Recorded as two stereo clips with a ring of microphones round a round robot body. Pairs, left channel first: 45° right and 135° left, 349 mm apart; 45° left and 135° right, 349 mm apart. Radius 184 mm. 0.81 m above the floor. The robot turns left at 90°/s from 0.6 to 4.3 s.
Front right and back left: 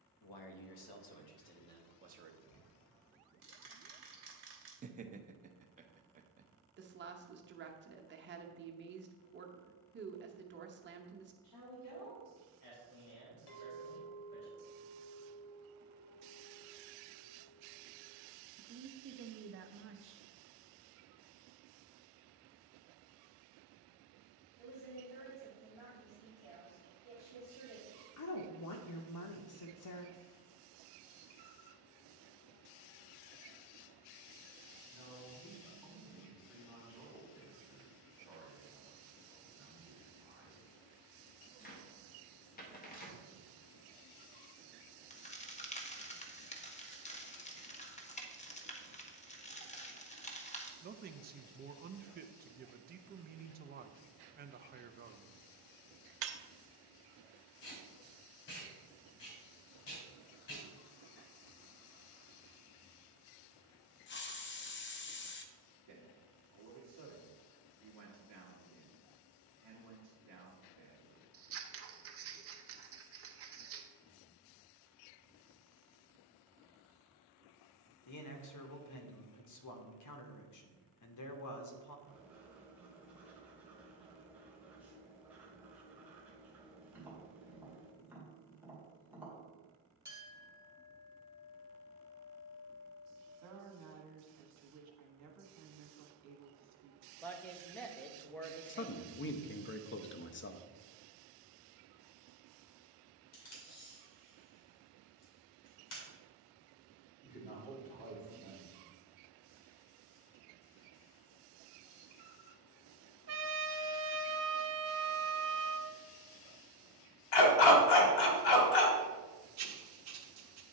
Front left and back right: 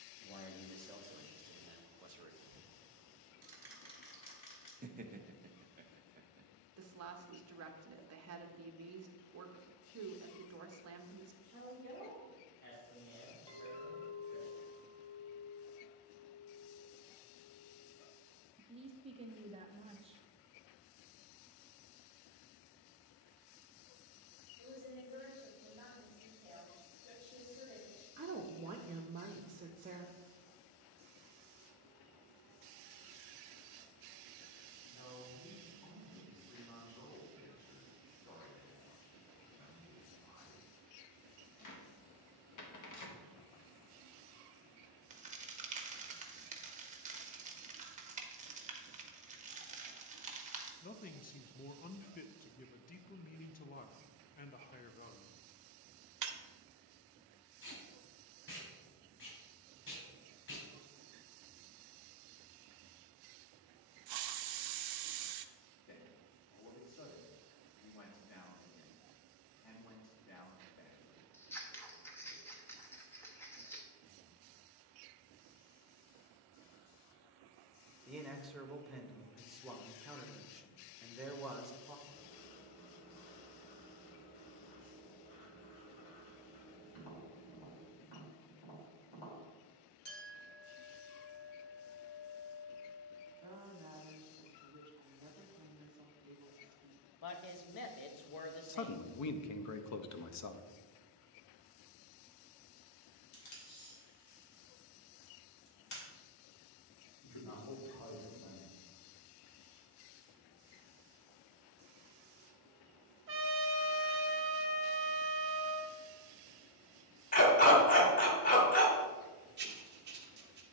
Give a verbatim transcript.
Why are you yourself so interested in that? What's the reason? This last was directed at the head of the amazed worker, who, as the door slammed in his Shall we go? Ask Queen Anne to prepare for me? He's treating you that much. It was an endurance of monotonous detail, but she asserted, I don't want your money, said Sarah. No, he's only three months old, answered Chardonnay, pounding his pipe. Nothing seems more unfit to give a deeper meaning to life and a higher value. All of a sudden, he went down again, and went down badly. The inexorable pendulum had swung in counter direction, and there was a clock. There are matters as to which I never find myself able to speak. But his methods were the same. Suddenly, Weenie came very close to my side. You could not hope to hide from them.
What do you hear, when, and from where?
0.2 s a man speaking: 25° right, 1.0 m; by 2.4 s straight behind, 1.0 m
2.5 s ticking: 110° right, 2.5 m; by 4.7 s 85° left, 2.5 m
4.8 s laughter: straight behind, 0.7 m
6.8 s a woman speaking: 170° right, 0.9 m
11.4 s a man speaking: 20° right, 1.9 m
13.5 s a clink: 35° right, 1.4 m
18.6 s a woman speaking: 160° left, 0.7 m
24.6 s a woman speaking: 15° left, 3 m
28.2 s a woman speaking: 70° right, 0.6 m
34.9 s a man speaking: 45° left, 3 m
41.6 s a cupboard door: 20° left, 1.2 m
45.1 s a crack: 90° right, 1.0 m
50.8 s a man speaking: 90° left, 0.5 m
56.2 s breaking glass: 175° right, 0.7 m
57.6 s tape being pulled: 15° right, 2.5 m
64.1 s a hiss: 105° right, 0.5 m
65.9 s a man speaking: 95° left, 1.4 m
71.3 s scissors: 125° left, 0.9 m
78.1 s a man speaking: 45° right, 0.9 m
82.1 s writing: 50° left, 2 m
86.9 s tapping: 50° left, 2.5 m
90.0 s a clink: 55° left, 2.5 m
93.4 s a woman speaking: 150° left, 1.4 m
97.2 s a man speaking: 40° left, 0.9 m
98.7 s a man speaking: 10° left, 0.6 m
103.3 s tape being pulled: straight ahead, 2.5 m
107.2 s a man speaking: 25° left, 2.5 m
113.3 s a trumpet: straight behind, 1.4 m
117.3 s a dog barking: 25° right, 1.1 m
119.6 s writing: 170° left, 0.9 m